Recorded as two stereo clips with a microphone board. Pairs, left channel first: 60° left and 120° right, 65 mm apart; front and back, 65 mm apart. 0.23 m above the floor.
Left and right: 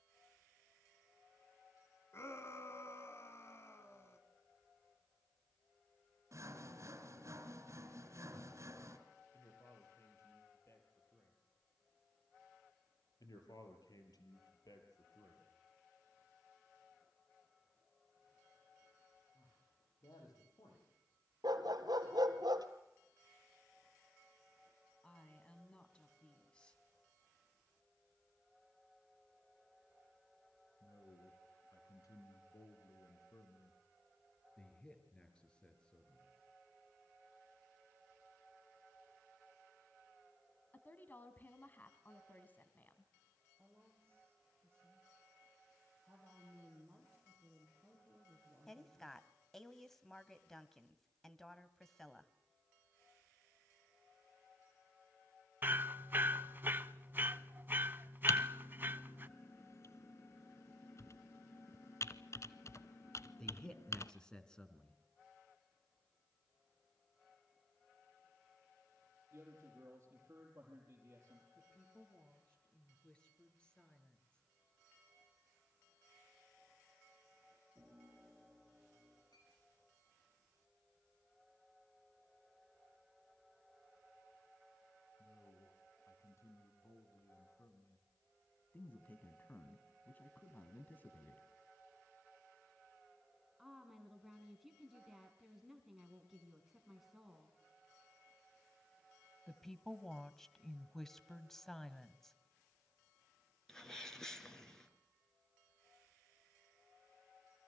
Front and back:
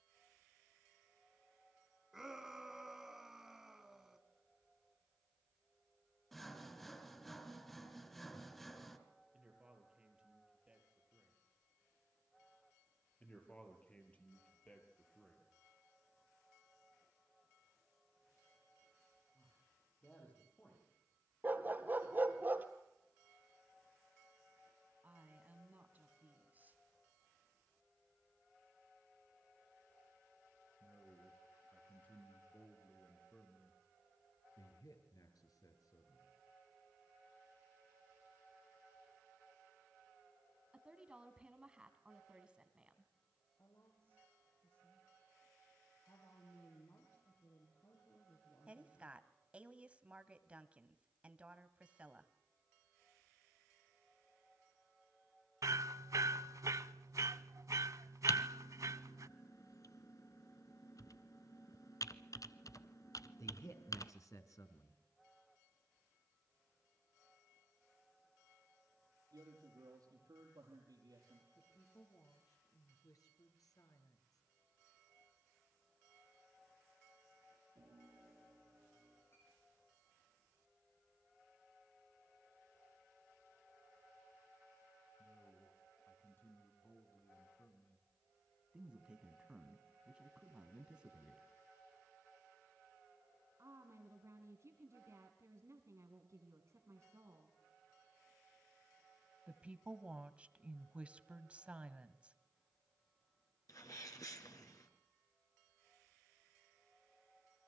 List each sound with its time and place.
2.1 s a shout: 95° left, 2.5 m
6.3 s sawing: 85° right, 3 m
9.3 s a man speaking: 105° left, 5.5 m
13.2 s a man speaking: 70° left, 5 m
19.4 s a man speaking: 70° left, 9 m
21.4 s a dog barking: 120° right, 1.8 m
25.0 s a woman speaking: 130° left, 2 m
30.8 s a man speaking: 65° left, 3.5 m
34.6 s a man speaking: 15° right, 4 m
40.7 s a woman speaking: 110° left, 1.8 m
43.6 s a woman speaking: 20° right, 5 m
48.7 s a woman speaking: 140° left, 1.3 m
55.6 s hammering: 170° right, 0.7 m
58.3 s typing on a keyboard: 25° left, 0.8 m
63.4 s a man speaking: 15° right, 3 m
69.3 s a man speaking: straight behind, 5.5 m
71.5 s a woman speaking: 15° right, 4 m
77.8 s a piano: 175° right, 7 m
79.3 s a clink: 55° left, 9.5 m
85.2 s a man speaking: 40° left, 2 m
88.7 s a man speaking: 110° left, 1.7 m
93.6 s a woman speaking: 155° left, 2.5 m
99.5 s a woman speaking: 140° left, 1.3 m
103.7 s a sneeze: 20° right, 4 m